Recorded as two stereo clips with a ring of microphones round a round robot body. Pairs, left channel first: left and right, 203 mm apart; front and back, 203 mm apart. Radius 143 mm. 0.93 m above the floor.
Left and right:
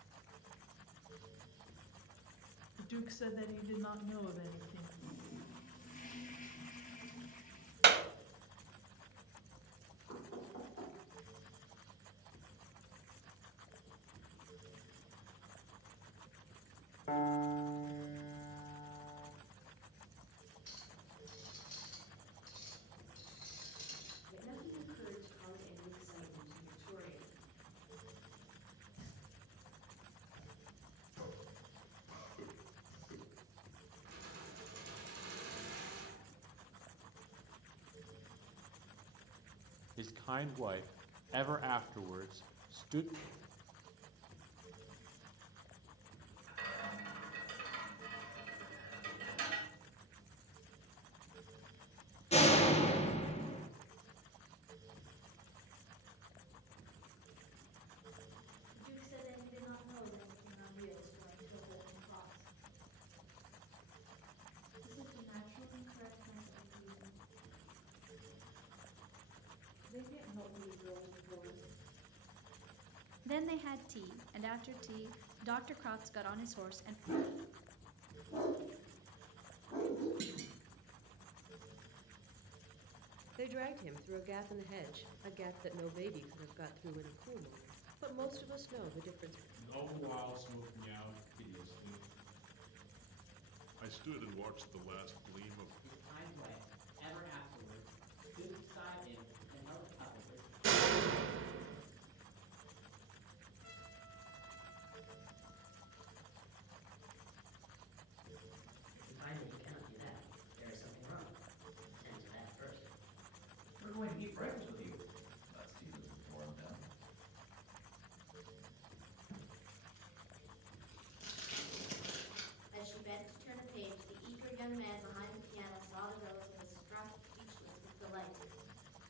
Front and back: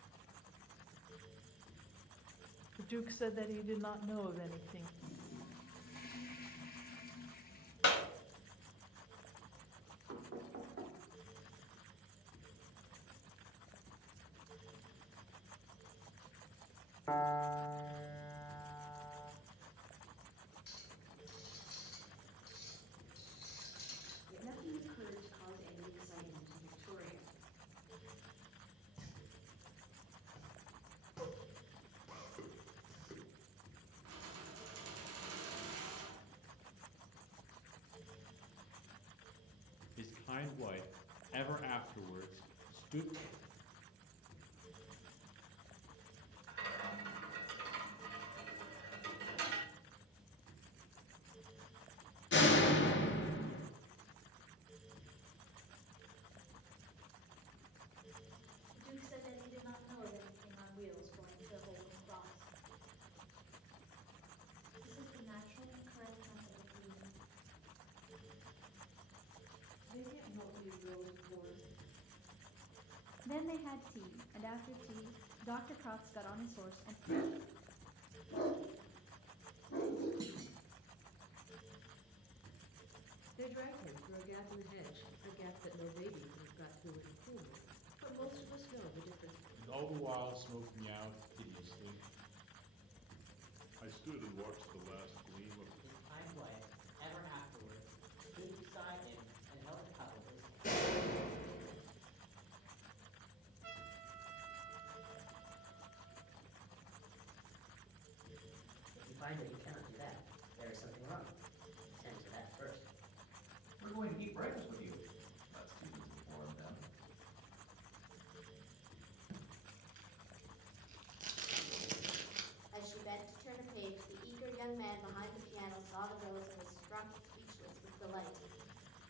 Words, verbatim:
The Duke said that he did not know of anything. Yet nothing occurred to cause any excitement in Victoria. His kind wife, ever afterwards, stood They didn't know who the girl was. Then they had tea, and after tea, Doctor Crofts got on his horse and... They dragged him through a gap in the hedge, a gap that no baby could have got through in a cool morning. But most of us know the difference. And all the while Smoke meowed hideously. I stood and watched the last gleam of... His kind wife, ever afterwards, stood beside him and held a cup of whiskey. If you find that you cannot do that, there is something wrong. Attend to that first. We're going to eat breakfast with you. That's Tina's informed them. As she bent to turn a page, the eager young man behind the piano saw the relative was struck speechless with delight.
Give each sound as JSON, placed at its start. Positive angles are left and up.
{"t": 2.8, "sound": "a woman speaking", "azimuth_deg": 85, "distance_m": 0.9}
{"t": 5.0, "sound": "a toilet flushing", "azimuth_deg": 40, "distance_m": 1.2}
{"t": 7.8, "sound": "a clap", "azimuth_deg": -50, "distance_m": 0.8}
{"t": 10.1, "sound": "knocking", "azimuth_deg": 150, "distance_m": 2.0}
{"t": 17.1, "sound": "a piano", "azimuth_deg": 70, "distance_m": 0.8}
{"t": 20.7, "sound": "a clink", "azimuth_deg": 40, "distance_m": 3.0}
{"t": 24.3, "sound": "a woman speaking", "azimuth_deg": 95, "distance_m": 3.0}
{"t": 29.0, "sound": "a pop", "azimuth_deg": 90, "distance_m": 3.0}
{"t": 34.0, "sound": "keys jangling", "azimuth_deg": -150, "distance_m": 1.3}
{"t": 40.0, "sound": "a man speaking", "azimuth_deg": -30, "distance_m": 0.5}
{"t": 43.1, "sound": "a gunshot", "azimuth_deg": 110, "distance_m": 3.5}
{"t": 46.5, "sound": "a rattle", "azimuth_deg": -140, "distance_m": 1.7}
{"t": 52.3, "sound": "a door slam", "azimuth_deg": 30, "distance_m": 1.4}
{"t": 58.7, "sound": "a woman speaking", "azimuth_deg": 95, "distance_m": 4.5}
{"t": 64.8, "sound": "a woman speaking", "azimuth_deg": 95, "distance_m": 5.0}
{"t": 69.9, "sound": "a woman speaking", "azimuth_deg": 15, "distance_m": 4.5}
{"t": 73.2, "sound": "a woman speaking", "azimuth_deg": -80, "distance_m": 0.6}
{"t": 77.0, "sound": "a dog barking", "azimuth_deg": 30, "distance_m": 3.5}
{"t": 80.2, "sound": "a clunk", "azimuth_deg": -105, "distance_m": 0.5}
{"t": 83.4, "sound": "a woman speaking", "azimuth_deg": -50, "distance_m": 0.7}
{"t": 89.6, "sound": "a man speaking", "azimuth_deg": 115, "distance_m": 1.5}
{"t": 93.8, "sound": "a man speaking", "azimuth_deg": -95, "distance_m": 0.7}
{"t": 95.8, "sound": "a man speaking", "azimuth_deg": 110, "distance_m": 4.0}
{"t": 100.6, "sound": "a door slam", "azimuth_deg": -65, "distance_m": 0.7}
{"t": 103.6, "sound": "a trumpet", "azimuth_deg": 155, "distance_m": 3.0}
{"t": 109.0, "sound": "a man speaking", "azimuth_deg": 75, "distance_m": 4.5}
{"t": 113.8, "sound": "a man speaking", "azimuth_deg": 70, "distance_m": 5.5}
{"t": 119.3, "sound": "tape being pulled", "azimuth_deg": 140, "distance_m": 1.3}
{"t": 122.7, "sound": "a woman speaking", "azimuth_deg": 75, "distance_m": 2.5}